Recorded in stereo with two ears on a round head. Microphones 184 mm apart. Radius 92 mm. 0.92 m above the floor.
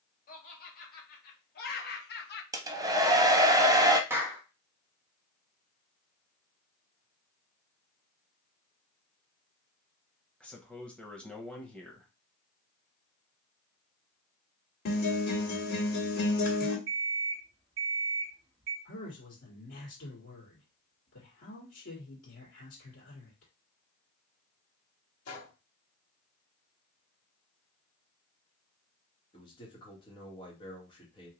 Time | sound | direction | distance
0.3 | laughter | 40° left (ahead or behind) | 1.9 m
2.5 | a hair dryer | 15° right (ahead or behind) | 0.5 m
4.1 | a clap | 10° right (ahead or behind) | 0.9 m
10.4 | a man speaking | 5° left (ahead or behind) | 0.9 m
14.8 | a guitar | 55° left (ahead or behind) | 1.9 m
16.9 | an alarm clock | 30° right (ahead or behind) | 1.4 m
18.9 | a man speaking | 60° left (ahead or behind) | 1.9 m
25.2 | a gunshot | 75° left (ahead or behind) | 1.8 m
29.3 | a man speaking | 25° left (ahead or behind) | 1.6 m